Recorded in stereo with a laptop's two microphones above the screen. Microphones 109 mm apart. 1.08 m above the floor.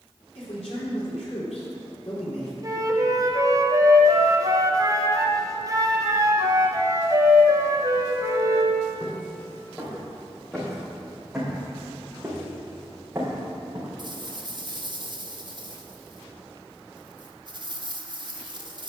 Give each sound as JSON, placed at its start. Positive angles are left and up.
{"t": 0.3, "sound": "a man speaking", "side_deg": 70, "distance_m": 3.5}
{"t": 2.6, "sound": "a flute", "side_deg": -35, "distance_m": 0.9}
{"t": 9.0, "sound": "footsteps", "side_deg": 20, "distance_m": 3.0}
{"t": 14.0, "sound": "a rattle", "side_deg": -45, "distance_m": 0.7}